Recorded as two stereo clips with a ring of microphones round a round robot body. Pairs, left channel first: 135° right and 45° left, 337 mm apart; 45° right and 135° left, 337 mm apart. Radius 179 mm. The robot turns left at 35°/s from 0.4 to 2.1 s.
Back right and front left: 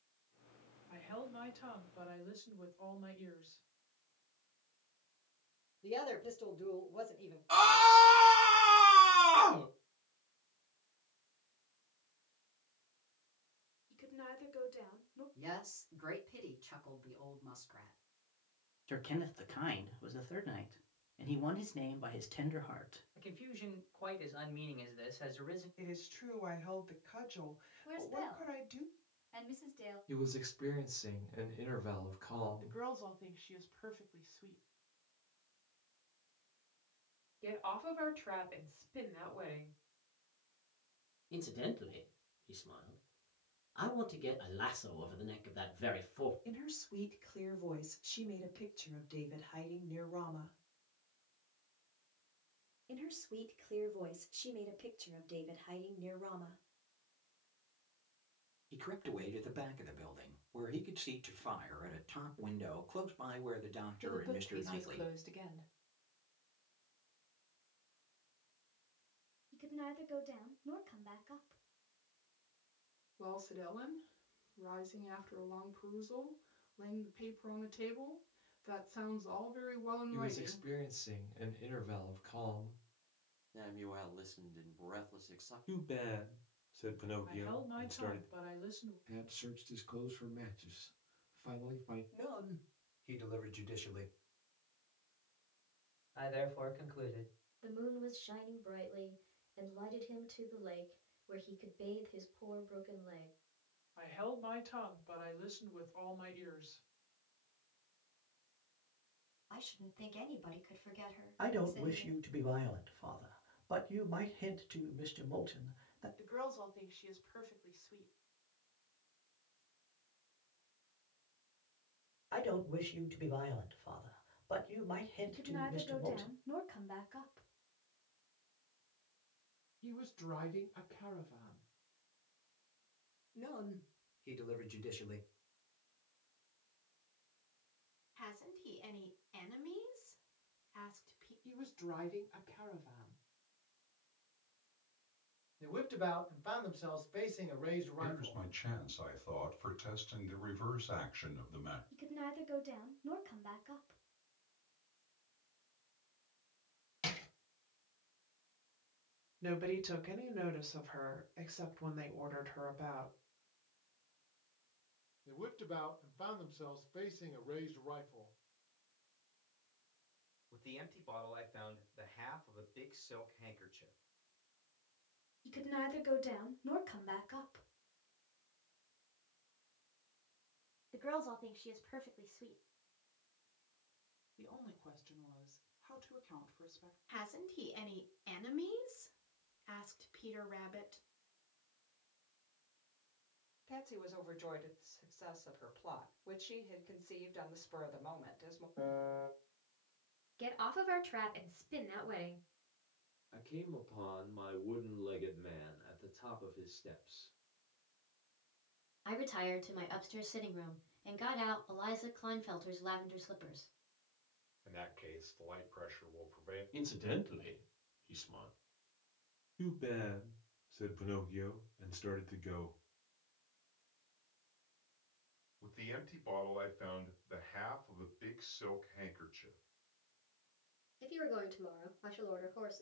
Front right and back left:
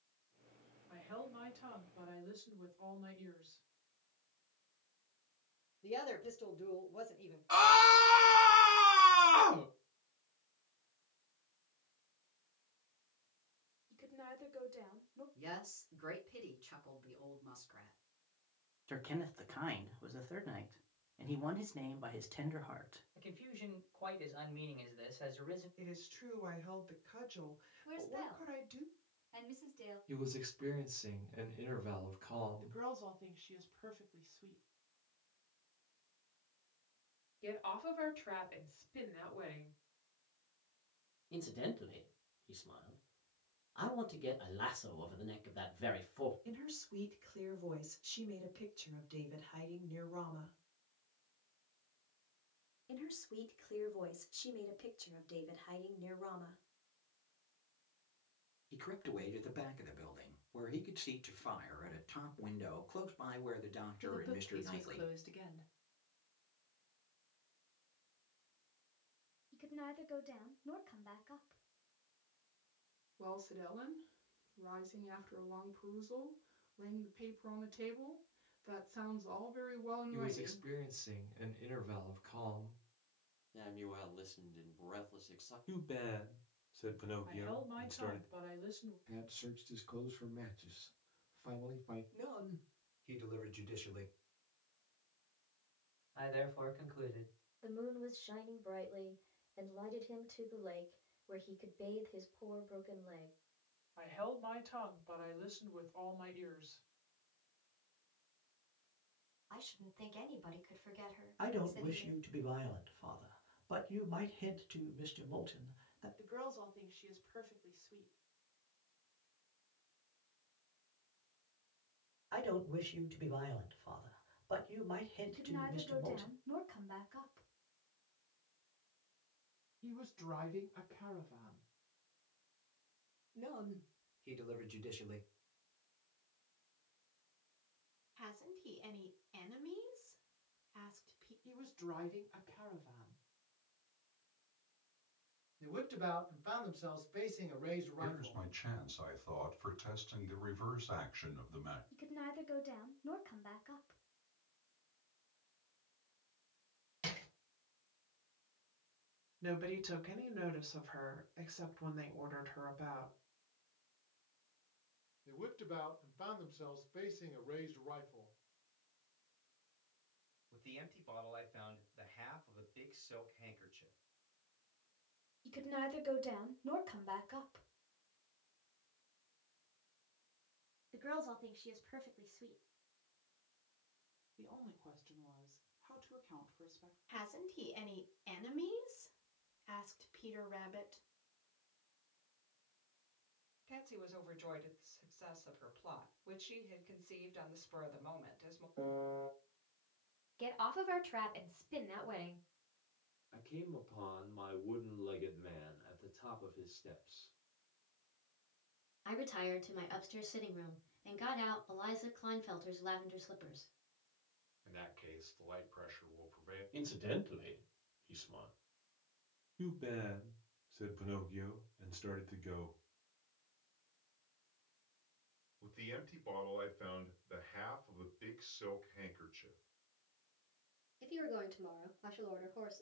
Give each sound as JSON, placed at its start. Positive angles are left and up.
{"t": 0.9, "sound": "a woman speaking", "azimuth_deg": -135, "distance_m": 2.0}
{"t": 5.8, "sound": "a woman speaking", "azimuth_deg": -85, "distance_m": 0.9}
{"t": 7.5, "sound": "a scream", "azimuth_deg": 80, "distance_m": 1.3}
{"t": 13.9, "sound": "a woman speaking", "azimuth_deg": -145, "distance_m": 1.0}
{"t": 15.3, "sound": "a woman speaking", "azimuth_deg": 120, "distance_m": 1.7}
{"t": 18.9, "sound": "a man speaking", "azimuth_deg": -155, "distance_m": 0.8}
{"t": 23.1, "sound": "a man speaking", "azimuth_deg": -170, "distance_m": 1.9}
{"t": 25.8, "sound": "a woman speaking", "azimuth_deg": -175, "distance_m": 2.0}
{"t": 27.9, "sound": "a woman speaking", "azimuth_deg": 140, "distance_m": 1.7}
{"t": 30.1, "sound": "a man speaking", "azimuth_deg": 155, "distance_m": 1.0}
{"t": 32.6, "sound": "a woman speaking", "azimuth_deg": 145, "distance_m": 1.0}
{"t": 37.4, "sound": "a woman speaking", "azimuth_deg": -30, "distance_m": 1.4}
{"t": 41.3, "sound": "a man speaking", "azimuth_deg": -105, "distance_m": 1.1}
{"t": 46.5, "sound": "a woman speaking", "azimuth_deg": 170, "distance_m": 1.6}
{"t": 52.9, "sound": "a woman speaking", "azimuth_deg": -10, "distance_m": 0.9}
{"t": 58.7, "sound": "a man speaking", "azimuth_deg": -10, "distance_m": 0.9}
{"t": 64.0, "sound": "a woman speaking", "azimuth_deg": -25, "distance_m": 0.9}
{"t": 69.5, "sound": "a woman speaking", "azimuth_deg": 55, "distance_m": 1.0}
{"t": 73.2, "sound": "a woman speaking", "azimuth_deg": 180, "distance_m": 1.3}
{"t": 80.1, "sound": "a man speaking", "azimuth_deg": 175, "distance_m": 1.3}
{"t": 83.5, "sound": "a man speaking", "azimuth_deg": -20, "distance_m": 0.8}
{"t": 85.7, "sound": "a man speaking", "azimuth_deg": -90, "distance_m": 0.7}
{"t": 87.2, "sound": "a woman speaking", "azimuth_deg": -175, "distance_m": 1.8}
{"t": 89.1, "sound": "a man speaking", "azimuth_deg": 95, "distance_m": 1.5}
{"t": 92.1, "sound": "a man speaking", "azimuth_deg": 145, "distance_m": 1.7}
{"t": 96.2, "sound": "a man speaking", "azimuth_deg": 165, "distance_m": 2.0}
{"t": 97.6, "sound": "a woman speaking", "azimuth_deg": 55, "distance_m": 1.3}
{"t": 104.0, "sound": "a woman speaking", "azimuth_deg": -170, "distance_m": 1.9}
{"t": 109.5, "sound": "a woman speaking", "azimuth_deg": 160, "distance_m": 2.5}
{"t": 111.4, "sound": "a man speaking", "azimuth_deg": 120, "distance_m": 1.4}
{"t": 116.2, "sound": "a woman speaking", "azimuth_deg": -160, "distance_m": 2.0}
{"t": 122.3, "sound": "a man speaking", "azimuth_deg": 165, "distance_m": 2.5}
{"t": 125.3, "sound": "a woman speaking", "azimuth_deg": 130, "distance_m": 1.0}
{"t": 129.8, "sound": "a woman speaking", "azimuth_deg": -150, "distance_m": 1.6}
{"t": 133.3, "sound": "a man speaking", "azimuth_deg": -175, "distance_m": 1.1}
{"t": 138.2, "sound": "a woman speaking", "azimuth_deg": -155, "distance_m": 1.7}
{"t": 141.4, "sound": "a woman speaking", "azimuth_deg": -170, "distance_m": 2.5}
{"t": 145.6, "sound": "a man speaking", "azimuth_deg": 140, "distance_m": 1.7}
{"t": 148.0, "sound": "a man speaking", "azimuth_deg": 165, "distance_m": 2.0}
{"t": 151.9, "sound": "a woman speaking", "azimuth_deg": 30, "distance_m": 0.9}
{"t": 157.0, "sound": "crushing", "azimuth_deg": -170, "distance_m": 2.0}
{"t": 159.4, "sound": "a woman speaking", "azimuth_deg": 100, "distance_m": 1.0}
{"t": 165.3, "sound": "a man speaking", "azimuth_deg": -75, "distance_m": 0.8}
{"t": 170.5, "sound": "a man speaking", "azimuth_deg": 155, "distance_m": 1.6}
{"t": 175.4, "sound": "a woman speaking", "azimuth_deg": -160, "distance_m": 1.3}
{"t": 180.9, "sound": "a woman speaking", "azimuth_deg": 145, "distance_m": 0.8}
{"t": 184.4, "sound": "a woman speaking", "azimuth_deg": -160, "distance_m": 1.0}
{"t": 187.1, "sound": "a woman speaking", "azimuth_deg": -105, "distance_m": 0.9}
{"t": 193.7, "sound": "a woman speaking", "azimuth_deg": 145, "distance_m": 1.4}
{"t": 198.8, "sound": "a piano", "azimuth_deg": 145, "distance_m": 1.4}
{"t": 200.4, "sound": "a woman speaking", "azimuth_deg": 85, "distance_m": 1.0}
{"t": 203.3, "sound": "a man speaking", "azimuth_deg": -80, "distance_m": 1.4}
{"t": 209.1, "sound": "a woman speaking", "azimuth_deg": -80, "distance_m": 1.3}
{"t": 214.7, "sound": "a man speaking", "azimuth_deg": 125, "distance_m": 1.1}
{"t": 216.7, "sound": "a man speaking", "azimuth_deg": -165, "distance_m": 1.9}
{"t": 219.6, "sound": "a man speaking", "azimuth_deg": -175, "distance_m": 0.8}
{"t": 225.6, "sound": "a man speaking", "azimuth_deg": -175, "distance_m": 2.0}
{"t": 231.0, "sound": "a woman speaking", "azimuth_deg": -170, "distance_m": 1.1}